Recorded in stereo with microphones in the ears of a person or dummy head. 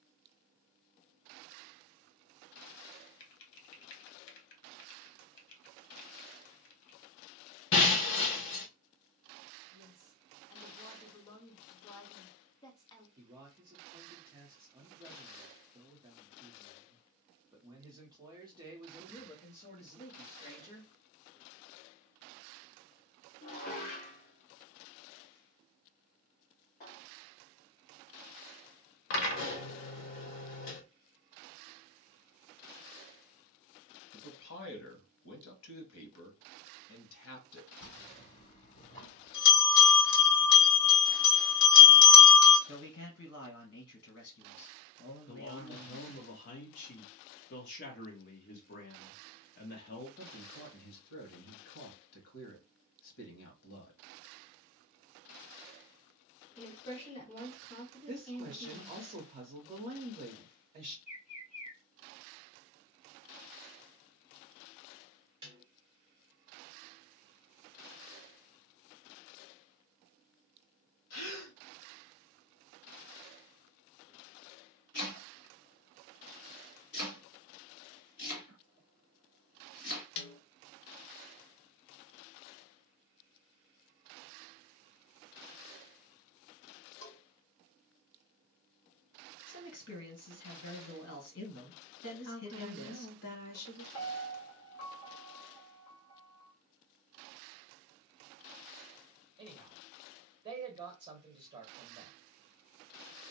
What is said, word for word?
Yes, and the water belonging to the garden, that's The empty. Rockies appointed tasks ungrudgingly, though without enthusiasm. But when his employer's day was over, you're looking sort of sleepy, stranger. The proprietor went up to the paper and tapped it. But we can't rely on nature to rescue us. The Only long on the helm of a high chief fell shatteringly his brand, and the helm had been caught in his throat, and he coughed to clear it, spitting out blood. An expression at once confident This and question pleased. also puzzled the landlady, as she Some experiences have very little else in them than this How hit could and I miss. know that I should... Anyhow, they had got something to start from then.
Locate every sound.
3.2 s typing on a keyboard: 60° left (ahead or behind), 0.9 m
7.7 s breaking glass: 60° left (ahead or behind), 0.8 m
9.7 s a woman speaking: 30° left (ahead or behind), 0.8 m
13.2 s a man speaking: 20° right (ahead or behind), 0.7 m
19.0 s a man speaking: 40° left (ahead or behind), 0.7 m
23.4 s dishes clattering: 45° left (ahead or behind), 1.2 m
29.1 s a drill: 60° left (ahead or behind), 0.8 m
34.1 s a man speaking: 65° left (ahead or behind), 1.1 m
37.8 s a bell: 70° left (ahead or behind), 1.3 m
42.7 s a man speaking: 80° left, 1.5 m
45.3 s a man speaking: 60° left (ahead or behind), 0.9 m
50.2 s a man speaking: 75° left (ahead or behind), 1.2 m
56.6 s a woman speaking: 50° left (ahead or behind), 1.7 m
58.1 s a woman speaking: 30° right (ahead or behind), 0.7 m
61.1 s a bird: 35° left (ahead or behind), 0.6 m
65.4 s a snare drum: 20° right (ahead or behind), 0.9 m
71.1 s a gasp: 65° left (ahead or behind), 1.3 m
74.9 s chopping: 65° left (ahead or behind), 1.5 m
80.2 s a snare drum: 60° left (ahead or behind), 0.6 m
87.0 s a bell: 75° left (ahead or behind), 1.5 m
89.5 s a man speaking: 75° left (ahead or behind), 1.6 m
92.2 s a woman speaking: 80° left, 1.1 m
93.9 s a piano: 80° left, 1.3 m
99.4 s a man speaking: 25° right (ahead or behind), 1.0 m